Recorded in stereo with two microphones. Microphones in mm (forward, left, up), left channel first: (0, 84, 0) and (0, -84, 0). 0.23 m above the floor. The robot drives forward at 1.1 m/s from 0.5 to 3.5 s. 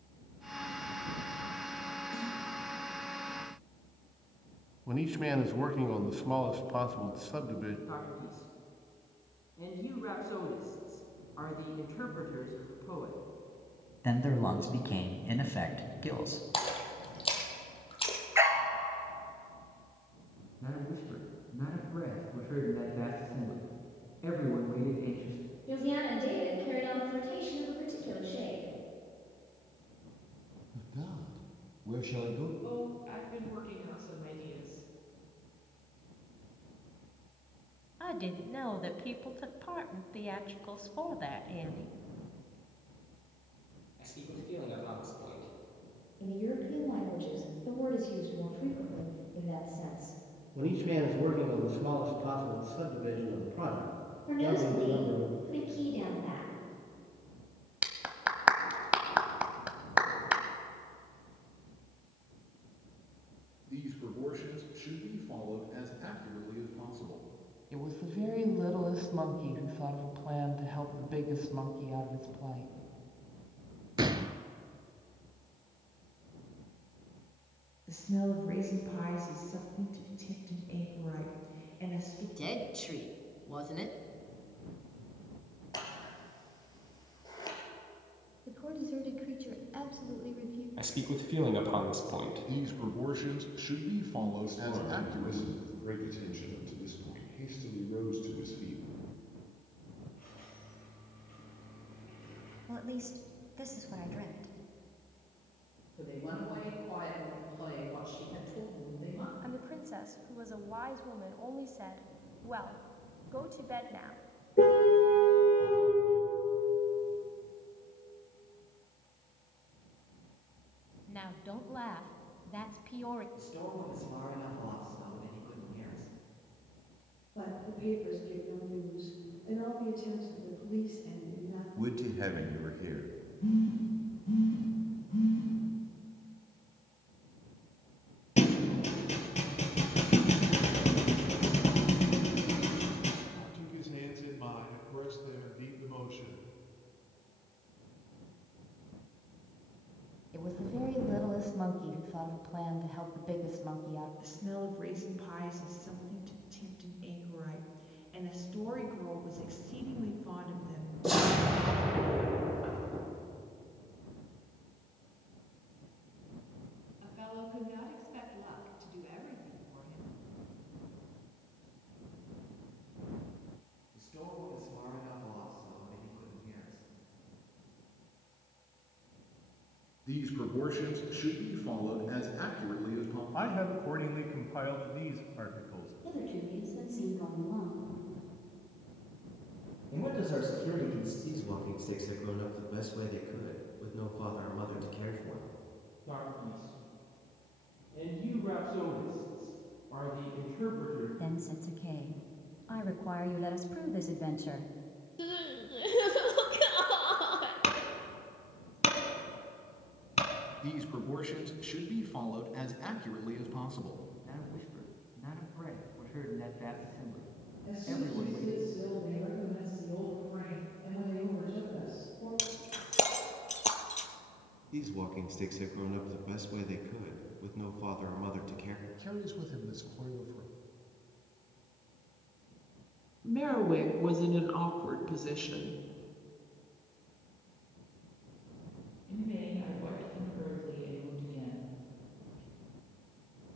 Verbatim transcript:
When each man is working on the smallest possible subdivision. Socrates. And you rhapsodists are the interpreters of the poet. Then their lungs became, in effect, gills. Not a whisper, not a breath was heard in that vast assembly. Everyone waited anxiously. Josiana and David carried on a flirtation of a particular shade. Good God, where shall I go? Oh, I've been working on some ideas. I didn't know that people took part in theatricals for that, Andy. I speak with feeling of Hamlet's point. In the European languages, the word is used more frequently in that sense. When each man is working on the smallest possible subdivision of the product. For nosebleed, of... put a key down pat. These proportions should be followed as accurately as possible. It was the very littlest monkey who thought of a plan to help the biggest monkey out of its plight. The smell of raisin pies is something to tempt an anchorite, and a sp- dead tree, wasn't it? The poor deserted creature absolutely refused. I speak with feeling upon this point. These proportions should be followed as accurately. Listening with great attention up to this point, hastily rose to his feet. Well, at least, this is what I dreamt. So they went away quietly to play what she had told them they might. And the princess, who was a wise woman, only said, "Well, go to bed now." Now don't laugh. That's Peoria. The storm was far enough off so nobody couldn't hear us. But the papers give no news, and all the attempts of the police and nothing. Would to heaven you were here. I took his hands in mine and pressed them in deep emotion. It was the very littlest monkey who thought of a plan to help the biggest monkey out. The smell of raisin pies is something to tempt an anchorite, and a story girl was exceedingly fond of them. A fellow could not expect luck to do everything for him. The storm was far enough off so nobody couldn't hear us. These proportions should be followed as accurately as possible. I have accordingly compiled these articles. Hitherto he has been seen going alone. And what does our security these, these walking sticks have grown up the best way they could, with no father or mother to care for them? Socrates. And you rhapsodists are the interpreters. Then Sensei K, I require you let us prove this adventure. These proportions should be followed as accurately as possible. Not a whisper, not a breath was heard in that vast assembly. As soon Everyone as we stood still, they recommenced the old refrain, and when they overtook us, or... These walking sticks have grown up the best way they could, with no father or mother to care. Carries with him this choreographer. Merriwig was in an awkward position. In vain I wiped him hurriedly and moved again.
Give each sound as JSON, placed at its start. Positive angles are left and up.
{"t": 2.1, "sound": "a snare drum", "side_deg": 70, "distance_m": 4.0}
{"t": 4.9, "sound": "a man speaking", "side_deg": 0, "distance_m": 1.1}
{"t": 7.9, "sound": "a man speaking", "side_deg": 20, "distance_m": 2.5}
{"t": 14.0, "sound": "a man speaking", "side_deg": 15, "distance_m": 1.5}
{"t": 16.5, "sound": "a splash", "side_deg": 35, "distance_m": 2.0}
{"t": 18.4, "sound": "a dog barking", "side_deg": -15, "distance_m": 1.6}
{"t": 20.6, "sound": "a man speaking", "side_deg": 20, "distance_m": 2.0}
{"t": 25.7, "sound": "a woman speaking", "side_deg": 35, "distance_m": 6.5}
{"t": 30.7, "sound": "a man speaking", "side_deg": -30, "distance_m": 1.4}
{"t": 32.6, "sound": "a woman speaking", "side_deg": 70, "distance_m": 6.5}
{"t": 38.0, "sound": "a woman speaking", "side_deg": 10, "distance_m": 1.1}
{"t": 44.0, "sound": "a man speaking", "side_deg": 75, "distance_m": 6.5}
{"t": 46.2, "sound": "a woman speaking", "side_deg": 60, "distance_m": 6.0}
{"t": 50.5, "sound": "a man speaking", "side_deg": -45, "distance_m": 3.5}
{"t": 54.3, "sound": "a woman speaking", "side_deg": 45, "distance_m": 6.5}
{"t": 57.8, "sound": "a clap", "side_deg": -10, "distance_m": 1.0}
{"t": 63.7, "sound": "a man speaking", "side_deg": -20, "distance_m": 3.5}
{"t": 67.7, "sound": "a woman speaking", "side_deg": -5, "distance_m": 1.6}
{"t": 74.0, "sound": "a gunshot", "side_deg": -25, "distance_m": 0.6}
{"t": 77.9, "sound": "a woman speaking", "side_deg": 15, "distance_m": 3.5}
{"t": 82.4, "sound": "a woman speaking", "side_deg": 5, "distance_m": 1.6}
{"t": 85.7, "sound": "scissors", "side_deg": 25, "distance_m": 2.5}
{"t": 88.5, "sound": "a woman speaking", "side_deg": -10, "distance_m": 1.5}
{"t": 90.8, "sound": "a man speaking", "side_deg": -35, "distance_m": 1.3}
{"t": 92.5, "sound": "a man speaking", "side_deg": -25, "distance_m": 1.3}
{"t": 94.4, "sound": "a man speaking", "side_deg": 55, "distance_m": 3.5}
{"t": 100.2, "sound": "a squeak", "side_deg": 65, "distance_m": 4.0}
{"t": 102.7, "sound": "a woman speaking", "side_deg": -15, "distance_m": 1.6}
{"t": 106.0, "sound": "a woman speaking", "side_deg": 25, "distance_m": 6.5}
{"t": 109.4, "sound": "a woman speaking", "side_deg": -15, "distance_m": 1.0}
{"t": 114.6, "sound": "a car horn", "side_deg": 60, "distance_m": 5.5}
{"t": 121.1, "sound": "a woman speaking", "side_deg": 10, "distance_m": 1.0}
{"t": 123.3, "sound": "a man speaking", "side_deg": 80, "distance_m": 5.5}
{"t": 127.3, "sound": "a woman speaking", "side_deg": 60, "distance_m": 7.5}
{"t": 131.8, "sound": "a man speaking", "side_deg": -20, "distance_m": 1.3}
{"t": 133.4, "sound": "a phone buzzing", "side_deg": 50, "distance_m": 5.5}
{"t": 138.4, "sound": "a thud", "side_deg": 45, "distance_m": 1.6}
{"t": 143.3, "sound": "a man speaking", "side_deg": 40, "distance_m": 1.9}
{"t": 150.3, "sound": "a woman speaking", "side_deg": 0, "distance_m": 1.1}
{"t": 154.2, "sound": "a woman speaking", "side_deg": -5, "distance_m": 3.5}
{"t": 161.0, "sound": "an explosion", "side_deg": 0, "distance_m": 5.5}
{"t": 167.0, "sound": "a woman speaking", "side_deg": -50, "distance_m": 2.5}
{"t": 173.9, "sound": "a man speaking", "side_deg": 70, "distance_m": 4.5}
{"t": 180.1, "sound": "a man speaking", "side_deg": 20, "distance_m": 3.0}
{"t": 183.3, "sound": "a man speaking", "side_deg": 20, "distance_m": 1.0}
{"t": 186.0, "sound": "a woman speaking", "side_deg": 40, "distance_m": 6.5}
{"t": 189.9, "sound": "a man speaking", "side_deg": 35, "distance_m": 4.5}
{"t": 191.2, "sound": "a man speaking", "side_deg": 35, "distance_m": 3.0}
{"t": 196.1, "sound": "a man speaking", "side_deg": 70, "distance_m": 6.0}
{"t": 201.2, "sound": "a woman speaking", "side_deg": 15, "distance_m": 1.1}
{"t": 205.2, "sound": "crying", "side_deg": 30, "distance_m": 0.9}
{"t": 207.6, "sound": "a clunk", "side_deg": 45, "distance_m": 1.4}
{"t": 210.6, "sound": "a man speaking", "side_deg": 5, "distance_m": 1.6}
{"t": 214.2, "sound": "a man speaking", "side_deg": 15, "distance_m": 2.0}
{"t": 217.6, "sound": "a woman speaking", "side_deg": 65, "distance_m": 6.5}
{"t": 222.4, "sound": "breaking glass", "side_deg": 50, "distance_m": 1.0}
{"t": 224.7, "sound": "a man speaking", "side_deg": -55, "distance_m": 1.7}
{"t": 228.9, "sound": "a man speaking", "side_deg": -25, "distance_m": 1.4}
{"t": 233.2, "sound": "a woman speaking", "side_deg": 5, "distance_m": 2.5}
{"t": 239.1, "sound": "a woman speaking", "side_deg": 50, "distance_m": 5.5}
{"t": 242.4, "sound": "whispering", "side_deg": -40, "distance_m": 5.5}